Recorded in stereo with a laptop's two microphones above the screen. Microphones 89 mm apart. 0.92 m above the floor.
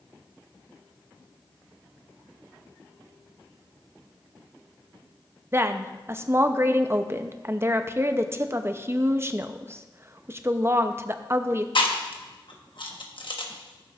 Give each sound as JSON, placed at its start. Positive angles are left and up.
{"t": 5.5, "sound": "a woman speaking", "side_deg": -25, "distance_m": 0.8}
{"t": 11.8, "sound": "chewing", "side_deg": 70, "distance_m": 1.2}